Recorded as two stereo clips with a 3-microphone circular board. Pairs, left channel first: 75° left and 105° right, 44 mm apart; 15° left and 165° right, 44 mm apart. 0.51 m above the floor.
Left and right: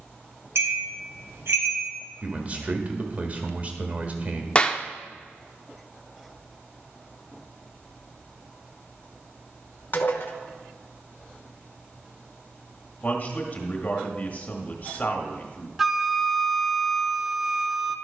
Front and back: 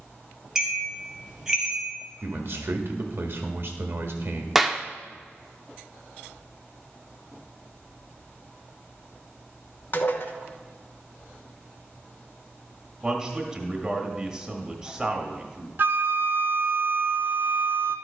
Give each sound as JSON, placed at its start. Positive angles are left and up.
{"t": 0.6, "sound": "a bell", "azimuth_deg": -85, "distance_m": 3.0}
{"t": 2.2, "sound": "a man speaking", "azimuth_deg": -155, "distance_m": 1.6}
{"t": 4.5, "sound": "a clap", "azimuth_deg": 115, "distance_m": 0.8}
{"t": 9.9, "sound": "dishes clattering", "azimuth_deg": 45, "distance_m": 1.0}
{"t": 13.0, "sound": "a man speaking", "azimuth_deg": 120, "distance_m": 2.0}
{"t": 15.8, "sound": "a flute", "azimuth_deg": 170, "distance_m": 0.8}